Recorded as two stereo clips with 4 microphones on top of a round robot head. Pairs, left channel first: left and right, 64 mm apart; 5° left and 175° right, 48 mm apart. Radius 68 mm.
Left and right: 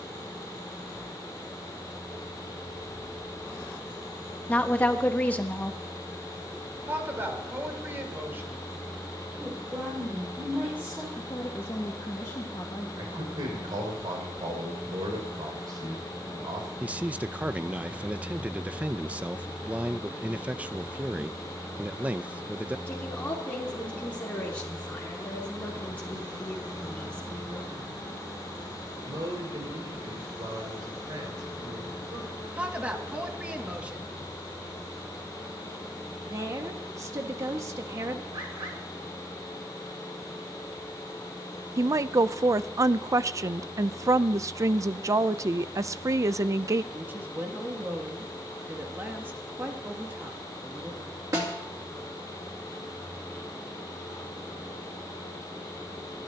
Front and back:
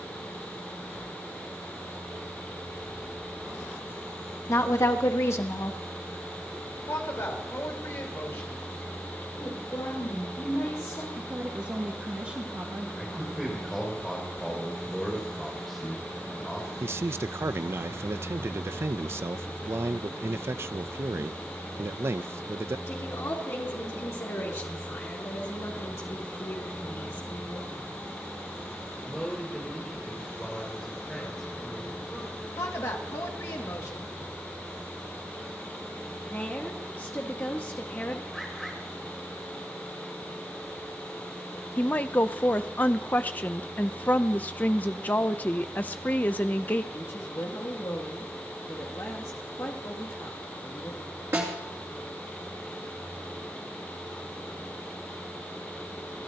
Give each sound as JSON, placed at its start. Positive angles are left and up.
{"t": 4.5, "sound": "a woman speaking", "azimuth_deg": 25, "distance_m": 1.5}
{"t": 6.9, "sound": "a woman speaking", "azimuth_deg": -30, "distance_m": 4.0}
{"t": 9.4, "sound": "a woman speaking", "azimuth_deg": -25, "distance_m": 5.0}
{"t": 11.1, "sound": "a woman speaking", "azimuth_deg": 140, "distance_m": 2.0}
{"t": 13.0, "sound": "a man speaking", "azimuth_deg": -80, "distance_m": 6.0}
{"t": 16.8, "sound": "a man speaking", "azimuth_deg": -155, "distance_m": 0.6}
{"t": 22.9, "sound": "a woman speaking", "azimuth_deg": 25, "distance_m": 3.5}
{"t": 29.0, "sound": "a man speaking", "azimuth_deg": -70, "distance_m": 5.5}
{"t": 32.6, "sound": "a woman speaking", "azimuth_deg": -20, "distance_m": 2.0}
{"t": 36.2, "sound": "a woman speaking", "azimuth_deg": -50, "distance_m": 1.6}
{"t": 38.3, "sound": "a bird", "azimuth_deg": -80, "distance_m": 2.0}
{"t": 41.8, "sound": "a woman speaking", "azimuth_deg": -50, "distance_m": 0.5}
{"t": 46.9, "sound": "a woman speaking", "azimuth_deg": -30, "distance_m": 2.5}
{"t": 51.3, "sound": "a snare drum", "azimuth_deg": -135, "distance_m": 2.5}